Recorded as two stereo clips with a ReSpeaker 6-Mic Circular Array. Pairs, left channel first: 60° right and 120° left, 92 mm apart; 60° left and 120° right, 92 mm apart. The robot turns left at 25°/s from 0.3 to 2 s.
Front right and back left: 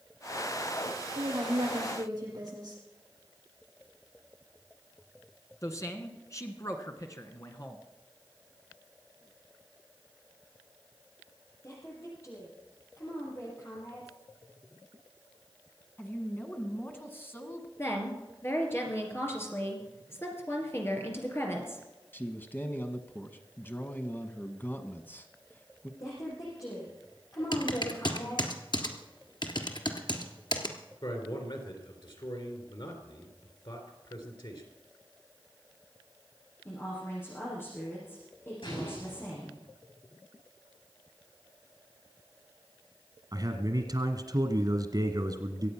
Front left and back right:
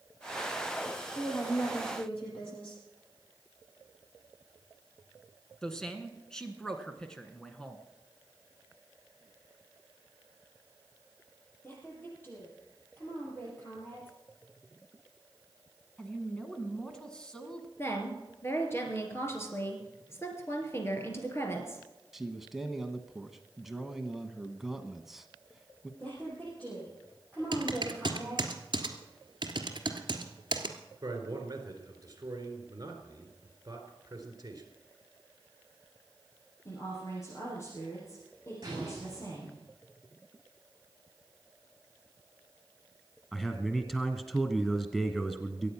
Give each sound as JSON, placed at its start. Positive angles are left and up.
{"t": 1.1, "sound": "a woman speaking", "azimuth_deg": 95, "distance_m": 8.0}
{"t": 5.6, "sound": "a man speaking", "azimuth_deg": -20, "distance_m": 1.5}
{"t": 11.6, "sound": "a woman speaking", "azimuth_deg": -5, "distance_m": 5.5}
{"t": 16.0, "sound": "a woman speaking", "azimuth_deg": -15, "distance_m": 1.8}
{"t": 17.8, "sound": "a woman speaking", "azimuth_deg": 0, "distance_m": 3.0}
{"t": 22.1, "sound": "a man speaking", "azimuth_deg": -40, "distance_m": 1.1}
{"t": 26.0, "sound": "a woman speaking", "azimuth_deg": -20, "distance_m": 7.0}
{"t": 27.5, "sound": "typing on a keyboard", "azimuth_deg": -90, "distance_m": 1.5}
{"t": 31.0, "sound": "a man speaking", "azimuth_deg": -80, "distance_m": 3.0}
{"t": 36.6, "sound": "a woman speaking", "azimuth_deg": 0, "distance_m": 5.5}
{"t": 38.6, "sound": "an explosion", "azimuth_deg": -75, "distance_m": 10.0}
{"t": 43.3, "sound": "a man speaking", "azimuth_deg": 145, "distance_m": 1.7}